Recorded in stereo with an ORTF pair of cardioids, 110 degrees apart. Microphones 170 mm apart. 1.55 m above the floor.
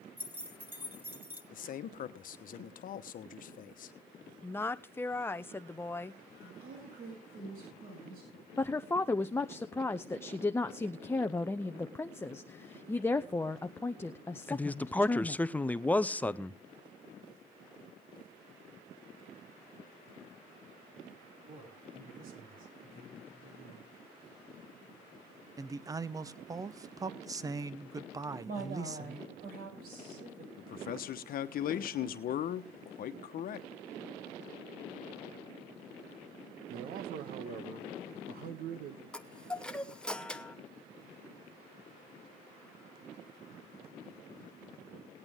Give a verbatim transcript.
The same purpose was in the tall soldier's face. Not fear I, said the boy. But her father was much surprised that she did not seem to care about any of the princes. He therefore appointed a second And his departure tournament. Certainly was sudden. And the animals all stopped saying goodbye My and listened. Perhaps. The professor's calculations were quite correct. They offer, however, a hundred and...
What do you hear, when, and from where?
0.2 s keys jangling: 15° right, 2 m
1.5 s a man speaking: 55° left, 1.2 m
4.4 s a woman speaking: 15° left, 0.8 m
6.4 s a woman speaking: 60° right, 7 m
8.6 s a woman speaking: 15° left, 0.7 m
14.5 s a man speaking: 10° left, 0.6 m
21.5 s a man speaking: 55° right, 5.5 m
25.6 s a man speaking: 20° right, 0.9 m
28.4 s a woman speaking: 65° right, 6.5 m
30.6 s a man speaking: 60° left, 1.2 m
36.7 s a man speaking: 60° right, 1.3 m
39.1 s a chime: 5° left, 1.0 m